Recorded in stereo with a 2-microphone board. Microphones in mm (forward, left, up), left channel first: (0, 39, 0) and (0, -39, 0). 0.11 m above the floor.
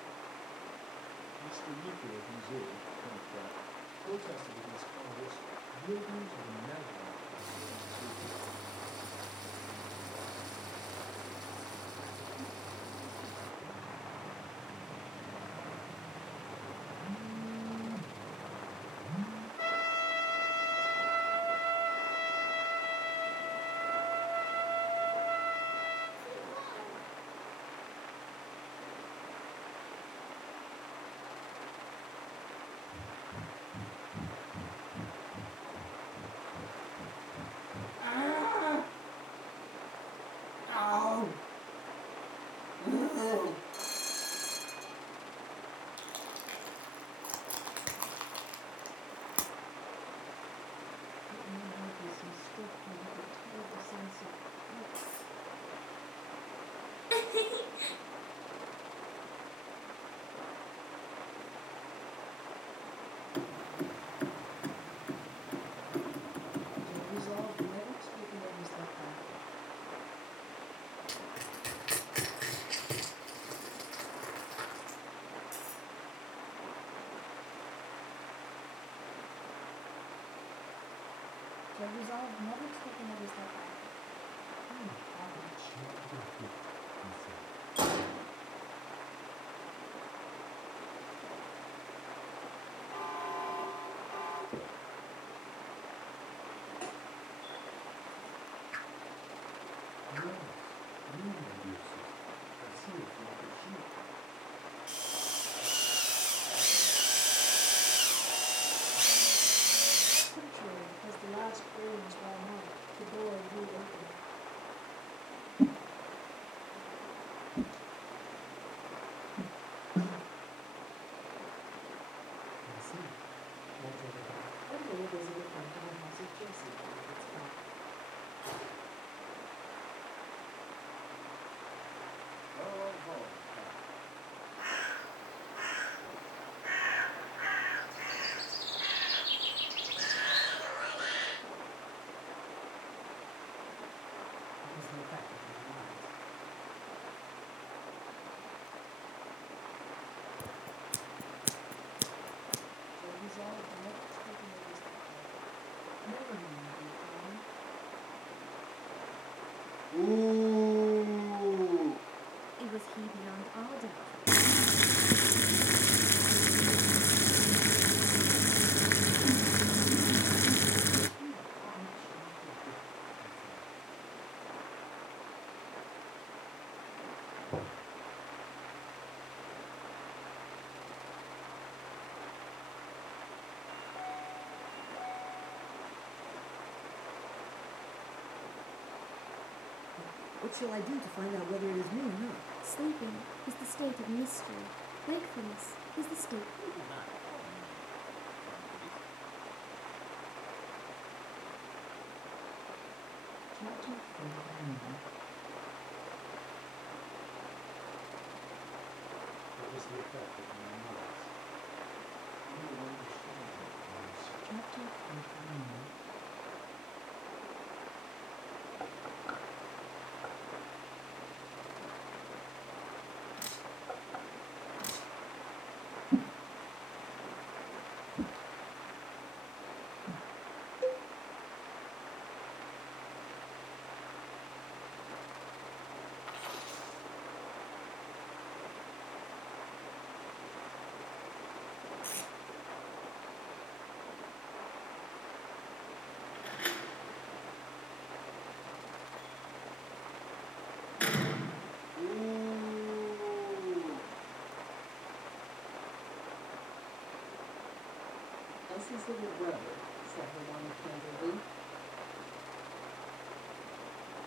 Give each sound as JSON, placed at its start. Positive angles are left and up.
{"t": 1.4, "sound": "a man speaking", "side_deg": -15, "distance_m": 2.0}
{"t": 7.4, "sound": "boiling", "side_deg": -55, "distance_m": 4.5}
{"t": 13.6, "sound": "a phone buzzing", "side_deg": -60, "distance_m": 4.5}
{"t": 19.6, "sound": "a trumpet", "side_deg": 45, "distance_m": 4.0}
{"t": 26.2, "sound": "a child speaking", "side_deg": 55, "distance_m": 2.0}
{"t": 32.9, "sound": "breathing", "side_deg": 65, "distance_m": 2.5}
{"t": 38.0, "sound": "a shout", "side_deg": 50, "distance_m": 3.5}
{"t": 43.7, "sound": "a bell", "side_deg": 0, "distance_m": 1.4}
{"t": 46.0, "sound": "crushing", "side_deg": -20, "distance_m": 1.2}
{"t": 51.3, "sound": "a woman speaking", "side_deg": -20, "distance_m": 1.8}
{"t": 55.0, "sound": "cutlery clinking", "side_deg": 10, "distance_m": 5.5}
{"t": 57.1, "sound": "a giggle", "side_deg": 35, "distance_m": 1.8}
{"t": 63.3, "sound": "keys jangling", "side_deg": 20, "distance_m": 0.8}
{"t": 66.9, "sound": "a woman speaking", "side_deg": -55, "distance_m": 4.5}
{"t": 71.1, "sound": "crushing", "side_deg": 5, "distance_m": 5.5}
{"t": 75.5, "sound": "cutlery clinking", "side_deg": -5, "distance_m": 3.5}
{"t": 81.7, "sound": "a woman speaking", "side_deg": 15, "distance_m": 5.0}
{"t": 84.7, "sound": "a man speaking", "side_deg": 60, "distance_m": 3.5}
{"t": 87.8, "sound": "a gunshot", "side_deg": -70, "distance_m": 1.8}
{"t": 92.9, "sound": "a buzzer", "side_deg": 20, "distance_m": 3.0}
{"t": 94.5, "sound": "a crack", "side_deg": 20, "distance_m": 3.5}
{"t": 98.7, "sound": "a whoosh", "side_deg": -5, "distance_m": 2.5}
{"t": 100.1, "sound": "a man speaking", "side_deg": -20, "distance_m": 4.0}
{"t": 104.9, "sound": "a drill", "side_deg": -10, "distance_m": 2.5}
{"t": 110.3, "sound": "a woman speaking", "side_deg": -45, "distance_m": 3.5}
{"t": 115.6, "sound": "a whoosh", "side_deg": 0, "distance_m": 1.4}
{"t": 120.0, "sound": "a snare drum", "side_deg": 40, "distance_m": 4.0}
{"t": 122.7, "sound": "a man speaking", "side_deg": -30, "distance_m": 1.8}
{"t": 124.7, "sound": "a woman speaking", "side_deg": -25, "distance_m": 5.5}
{"t": 128.4, "sound": "a gunshot", "side_deg": 20, "distance_m": 4.5}
{"t": 132.5, "sound": "a man speaking", "side_deg": 0, "distance_m": 6.0}
{"t": 134.6, "sound": "a bird", "side_deg": -30, "distance_m": 2.5}
{"t": 139.9, "sound": "a shout", "side_deg": 0, "distance_m": 6.0}
{"t": 144.6, "sound": "a man speaking", "side_deg": -25, "distance_m": 5.5}
{"t": 150.4, "sound": "scissors", "side_deg": -25, "distance_m": 0.5}
{"t": 153.0, "sound": "a woman speaking", "side_deg": -5, "distance_m": 3.0}
{"t": 156.1, "sound": "a woman speaking", "side_deg": -25, "distance_m": 4.0}
{"t": 159.9, "sound": "a shout", "side_deg": -30, "distance_m": 5.0}
{"t": 162.6, "sound": "a woman speaking", "side_deg": 5, "distance_m": 1.1}
{"t": 164.3, "sound": "boiling", "side_deg": 30, "distance_m": 0.5}
{"t": 171.2, "sound": "a man speaking", "side_deg": -10, "distance_m": 4.0}
{"t": 177.5, "sound": "knocking", "side_deg": 20, "distance_m": 4.0}
{"t": 183.7, "sound": "a chime", "side_deg": 5, "distance_m": 5.5}
{"t": 190.0, "sound": "a man speaking", "side_deg": -35, "distance_m": 1.4}
{"t": 192.6, "sound": "a woman speaking", "side_deg": 35, "distance_m": 1.2}
{"t": 196.6, "sound": "a man speaking", "side_deg": -20, "distance_m": 1.3}
{"t": 203.5, "sound": "a woman speaking", "side_deg": -10, "distance_m": 5.5}
{"t": 209.6, "sound": "a man speaking", "side_deg": -10, "distance_m": 3.5}
{"t": 212.5, "sound": "a man speaking", "side_deg": -5, "distance_m": 6.5}
{"t": 214.4, "sound": "a woman speaking", "side_deg": -10, "distance_m": 2.0}
{"t": 218.8, "sound": "knocking", "side_deg": 5, "distance_m": 2.0}
{"t": 223.4, "sound": "dripping", "side_deg": 15, "distance_m": 2.0}
{"t": 226.1, "sound": "a whoosh", "side_deg": -65, "distance_m": 1.0}
{"t": 230.8, "sound": "a cowbell", "side_deg": 30, "distance_m": 0.8}
{"t": 236.3, "sound": "a dropped coin", "side_deg": -10, "distance_m": 5.5}
{"t": 242.0, "sound": "tape being pulled", "side_deg": 25, "distance_m": 1.2}
{"t": 246.3, "sound": "a door slam", "side_deg": 20, "distance_m": 0.9}
{"t": 252.0, "sound": "a shout", "side_deg": -55, "distance_m": 2.5}
{"t": 258.7, "sound": "a woman speaking", "side_deg": 5, "distance_m": 4.5}